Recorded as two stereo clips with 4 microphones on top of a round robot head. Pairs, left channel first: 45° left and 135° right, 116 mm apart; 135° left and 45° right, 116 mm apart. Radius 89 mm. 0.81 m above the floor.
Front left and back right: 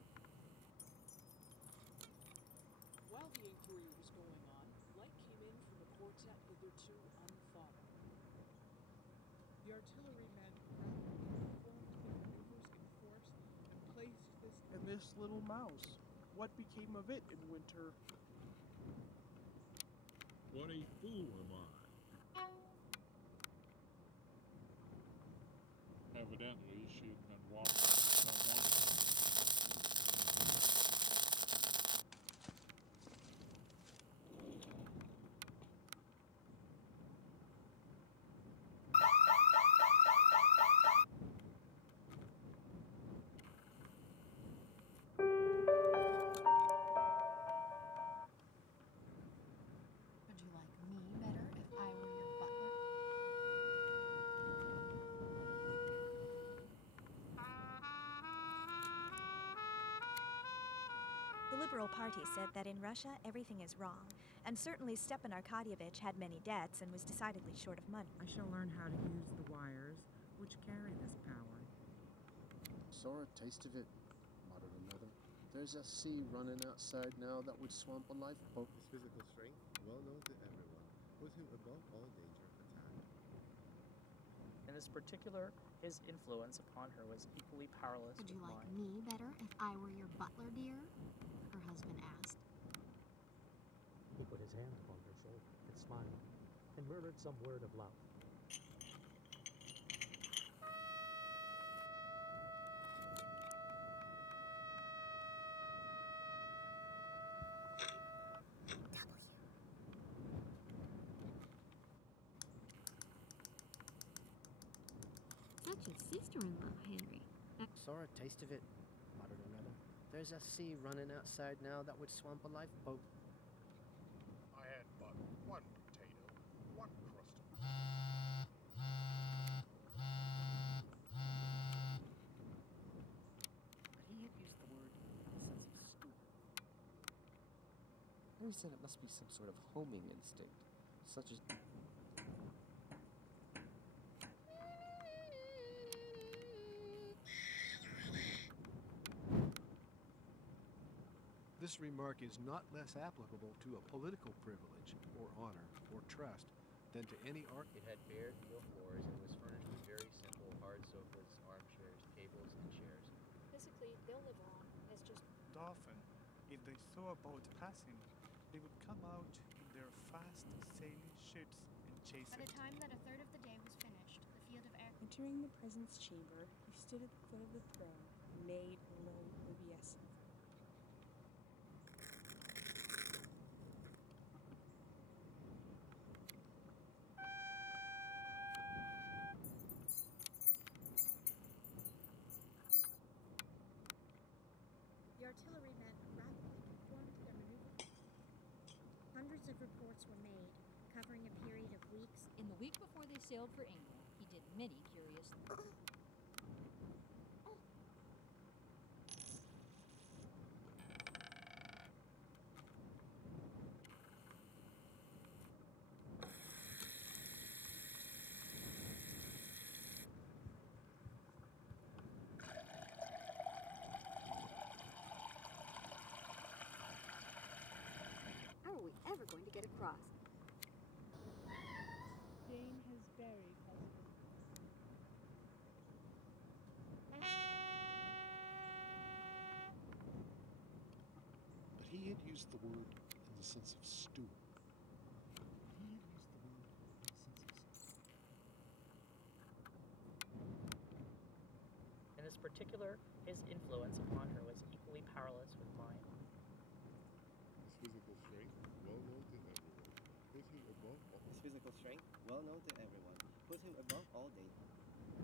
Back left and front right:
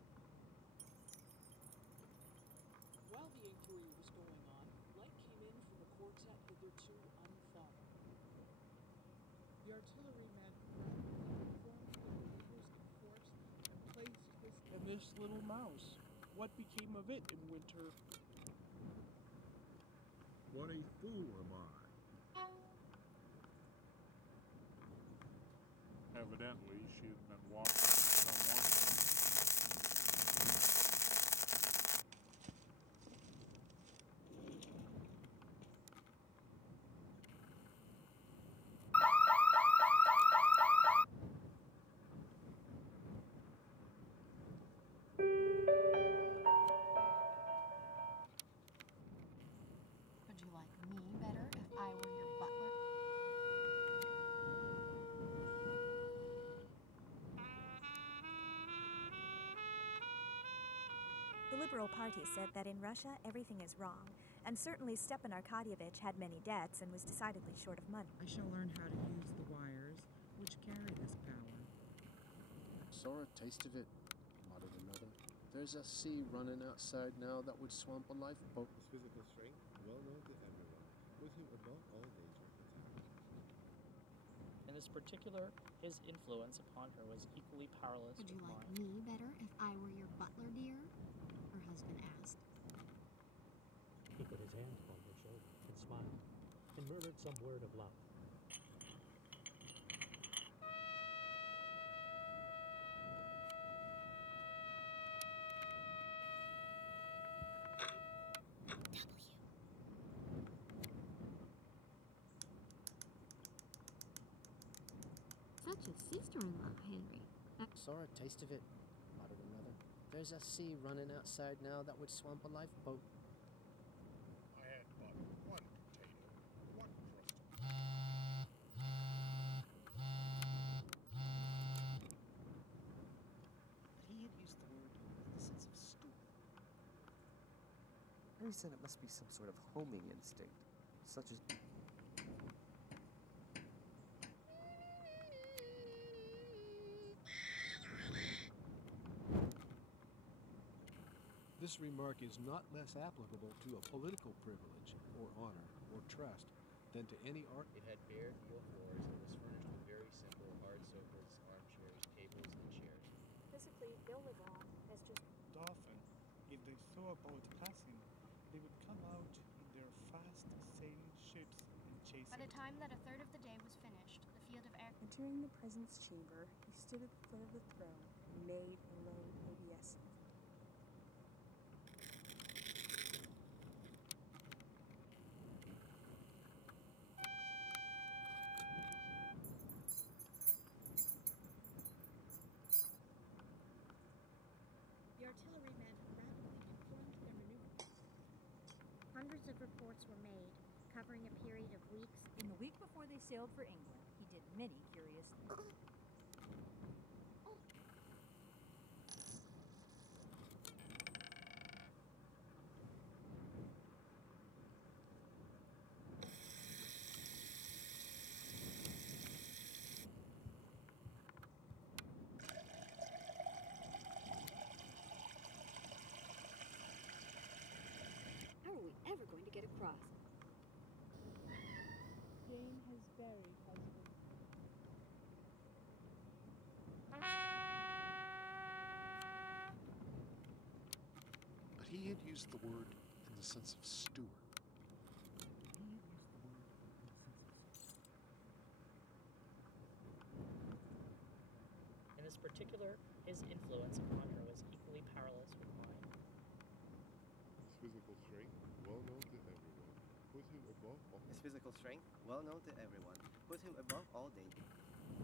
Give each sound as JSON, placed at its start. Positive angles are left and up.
{"t": 0.8, "sound": "keys jangling", "azimuth_deg": -20}
{"t": 3.1, "sound": "a woman speaking", "azimuth_deg": 0}
{"t": 9.6, "sound": "a woman speaking", "azimuth_deg": 5}
{"t": 14.7, "sound": "a woman speaking", "azimuth_deg": -10}
{"t": 20.5, "sound": "a man speaking", "azimuth_deg": 20}
{"t": 22.3, "sound": "a violin", "azimuth_deg": 0}
{"t": 26.1, "sound": "a man speaking", "azimuth_deg": -110}
{"t": 27.6, "sound": "frying", "azimuth_deg": -165}
{"t": 32.1, "sound": "a drawer", "azimuth_deg": -45}
{"t": 34.2, "sound": "a drawer", "azimuth_deg": 125}
{"t": 38.9, "sound": "an alarm", "azimuth_deg": 60}
{"t": 45.2, "sound": "a piano", "azimuth_deg": -25}
{"t": 50.3, "sound": "a woman speaking", "azimuth_deg": 50}
{"t": 51.7, "sound": "a flute", "azimuth_deg": 95}
{"t": 57.4, "sound": "a trumpet", "azimuth_deg": -20}
{"t": 61.5, "sound": "a woman speaking", "azimuth_deg": 120}
{"t": 68.2, "sound": "a woman speaking", "azimuth_deg": 120}
{"t": 72.9, "sound": "a man speaking", "azimuth_deg": 180}
{"t": 78.8, "sound": "a man speaking", "azimuth_deg": -5}
{"t": 84.7, "sound": "a man speaking", "azimuth_deg": -15}
{"t": 88.2, "sound": "a woman speaking", "azimuth_deg": 130}
{"t": 94.2, "sound": "a man speaking", "azimuth_deg": -80}
{"t": 98.5, "sound": "dishes clattering", "azimuth_deg": 30}
{"t": 100.6, "sound": "a trumpet", "azimuth_deg": 170}
{"t": 107.4, "sound": "ticking", "azimuth_deg": 60}
{"t": 108.9, "sound": "whispering", "azimuth_deg": -65}
{"t": 112.4, "sound": "cutlery clinking", "azimuth_deg": -10}
{"t": 115.6, "sound": "a woman speaking", "azimuth_deg": 85}
{"t": 117.8, "sound": "a man speaking", "azimuth_deg": 120}
{"t": 124.5, "sound": "a man speaking", "azimuth_deg": -55}
{"t": 127.5, "sound": "a phone buzzing", "azimuth_deg": 0}
{"t": 134.0, "sound": "a man speaking", "azimuth_deg": 150}
{"t": 138.4, "sound": "a man speaking", "azimuth_deg": -100}
{"t": 141.5, "sound": "tapping", "azimuth_deg": 155}
{"t": 144.5, "sound": "singing", "azimuth_deg": -35}
{"t": 147.2, "sound": "a shout", "azimuth_deg": 40}
{"t": 151.6, "sound": "a man speaking", "azimuth_deg": 140}
{"t": 157.7, "sound": "a man speaking", "azimuth_deg": -55}
{"t": 163.5, "sound": "a woman speaking", "azimuth_deg": 25}
{"t": 165.5, "sound": "a man speaking", "azimuth_deg": -45}
{"t": 172.3, "sound": "a woman speaking", "azimuth_deg": 50}
{"t": 175.0, "sound": "a woman speaking", "azimuth_deg": 20}
{"t": 181.9, "sound": "tearing paper", "azimuth_deg": -65}
{"t": 187.2, "sound": "a trumpet", "azimuth_deg": -65}
{"t": 189.4, "sound": "a bell", "azimuth_deg": 15}
{"t": 195.2, "sound": "a woman speaking", "azimuth_deg": -15}
{"t": 197.8, "sound": "hammering", "azimuth_deg": 15}
{"t": 199.1, "sound": "a woman speaking", "azimuth_deg": 55}
{"t": 202.4, "sound": "a woman speaking", "azimuth_deg": 25}
{"t": 205.5, "sound": "a baby crying", "azimuth_deg": 5}
{"t": 209.1, "sound": "a dropped coin", "azimuth_deg": -105}
{"t": 210.8, "sound": "a dropped coin", "azimuth_deg": 140}
{"t": 216.2, "sound": "a running tap", "azimuth_deg": -60}
{"t": 220.2, "sound": "running footsteps", "azimuth_deg": 90}
{"t": 222.4, "sound": "a running tap", "azimuth_deg": -30}
{"t": 228.6, "sound": "a woman speaking", "azimuth_deg": -20}
{"t": 231.1, "sound": "a cat meowing", "azimuth_deg": -45}
{"t": 232.5, "sound": "a woman speaking", "azimuth_deg": 85}
{"t": 237.1, "sound": "a trumpet", "azimuth_deg": -120}
{"t": 241.8, "sound": "a man speaking", "azimuth_deg": -135}
{"t": 245.7, "sound": "a man speaking", "azimuth_deg": 30}
{"t": 247.7, "sound": "breaking glass", "azimuth_deg": 115}
{"t": 252.2, "sound": "a man speaking", "azimuth_deg": -35}
{"t": 257.6, "sound": "a man speaking", "azimuth_deg": 35}
{"t": 261.3, "sound": "a man speaking", "azimuth_deg": -130}
{"t": 263.5, "sound": "a doorbell", "azimuth_deg": 65}